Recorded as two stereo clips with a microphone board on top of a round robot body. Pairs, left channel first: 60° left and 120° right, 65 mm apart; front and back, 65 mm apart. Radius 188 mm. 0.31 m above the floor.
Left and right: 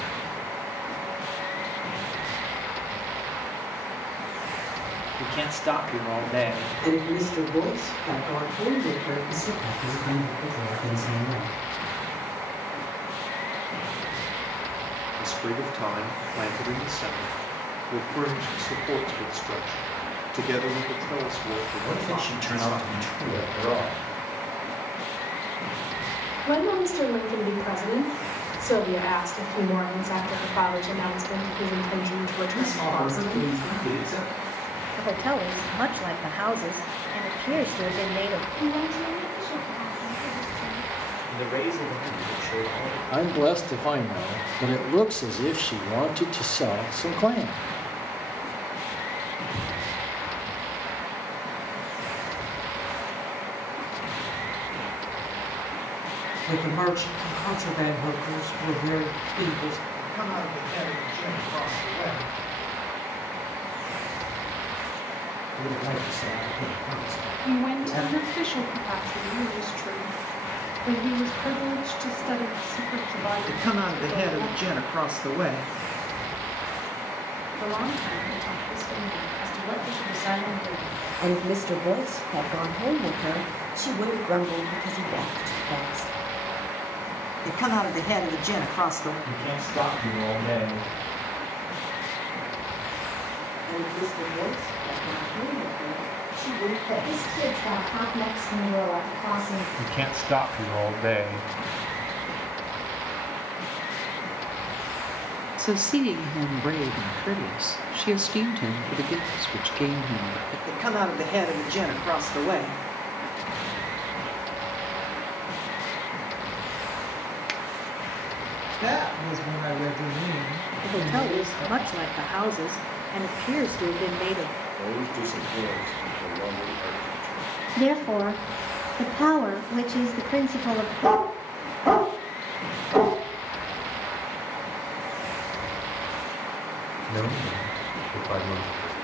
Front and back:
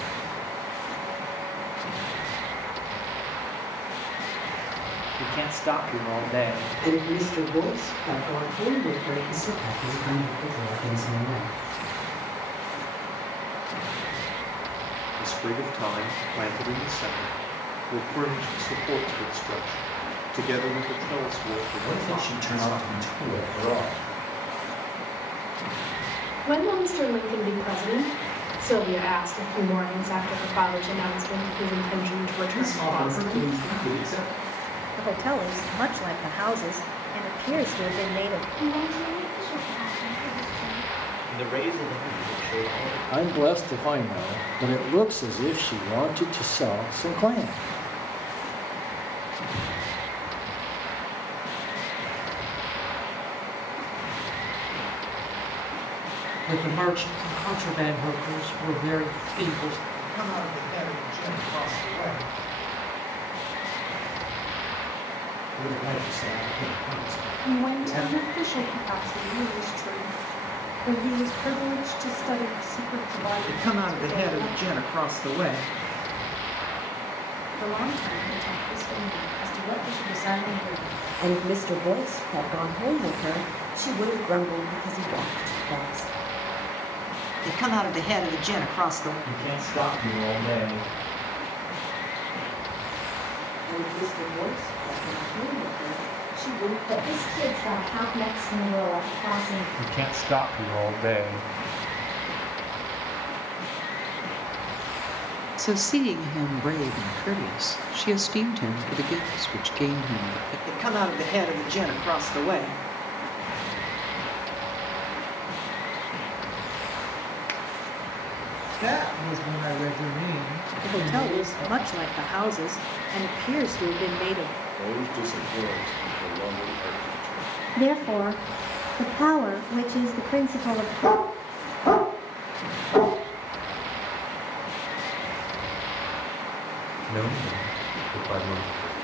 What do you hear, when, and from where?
5.2 s a man speaking: 25° right, 1.6 m
6.8 s a woman speaking: 35° left, 3.5 m
9.3 s a man speaking: 40° left, 3 m
15.2 s a man speaking: 55° right, 1.2 m
21.8 s a man speaking: 25° right, 2.5 m
26.5 s a woman speaking: 45° left, 1.9 m
32.5 s a man speaking: 15° left, 3 m
35.0 s a woman speaking: 160° right, 0.9 m
38.5 s a woman speaking: 55° left, 3.5 m
41.3 s a man speaking: 60° left, 1.4 m
43.1 s a man speaking: 15° left, 1.0 m
49.5 s a thud: 30° left, 3.5 m
56.5 s a man speaking: 70° left, 1.8 m
60.0 s a man speaking: 15° left, 3 m
65.6 s a man speaking: 45° left, 4 m
67.5 s a woman speaking: 10° right, 1.9 m
73.5 s a man speaking: 165° right, 1.6 m
77.6 s a woman speaking: 40° right, 2.5 m
81.2 s a woman speaking: 145° right, 1.0 m
87.5 s a man speaking: 90° left, 1.2 m
89.2 s a man speaking: 25° left, 3.5 m
93.7 s a woman speaking: 20° left, 3.5 m
96.9 s a woman speaking: 65° left, 4 m
99.8 s a man speaking: 165° right, 1.1 m
105.6 s a woman speaking: 90° right, 0.8 m
110.7 s a man speaking: 70° right, 1.8 m
117.5 s a finger snap: 20° right, 0.9 m
118.8 s a woman speaking: 140° right, 1.8 m
120.8 s a woman speaking: 125° right, 0.9 m
124.8 s a man speaking: 125° right, 1.3 m
127.8 s a woman speaking: 5° right, 1.2 m
131.0 s a dog barking: 35° right, 2 m
137.1 s a man speaking: 50° left, 2.0 m